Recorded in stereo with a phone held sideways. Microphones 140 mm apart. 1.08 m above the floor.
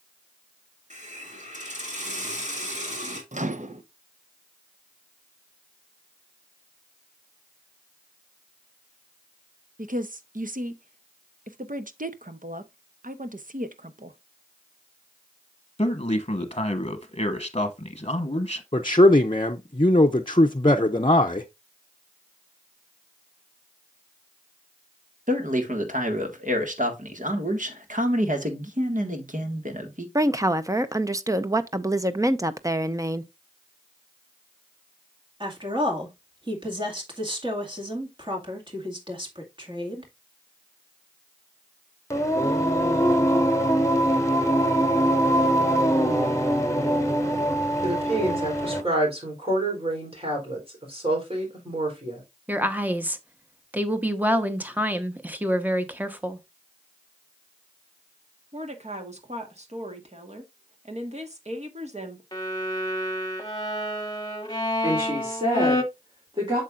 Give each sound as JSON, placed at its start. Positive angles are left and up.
{"t": 0.9, "sound": "a hiss", "side_deg": -60, "distance_m": 2.5}
{"t": 3.3, "sound": "a microwave", "side_deg": -60, "distance_m": 0.7}
{"t": 9.8, "sound": "a woman speaking", "side_deg": -70, "distance_m": 0.8}
{"t": 15.8, "sound": "a man speaking", "side_deg": 40, "distance_m": 1.0}
{"t": 18.7, "sound": "a man speaking", "side_deg": 35, "distance_m": 0.5}
{"t": 25.3, "sound": "a man speaking", "side_deg": -65, "distance_m": 1.7}
{"t": 30.1, "sound": "a woman speaking", "side_deg": -25, "distance_m": 0.6}
{"t": 35.4, "sound": "a woman speaking", "side_deg": -35, "distance_m": 2.0}
{"t": 42.1, "sound": "singing", "side_deg": 20, "distance_m": 1.0}
{"t": 47.8, "sound": "a woman speaking", "side_deg": -40, "distance_m": 3.5}
{"t": 52.5, "sound": "a woman speaking", "side_deg": -10, "distance_m": 0.9}
{"t": 58.5, "sound": "a woman speaking", "side_deg": -50, "distance_m": 1.5}
{"t": 62.3, "sound": "a violin", "side_deg": 30, "distance_m": 1.1}
{"t": 64.8, "sound": "a woman speaking", "side_deg": -35, "distance_m": 3.0}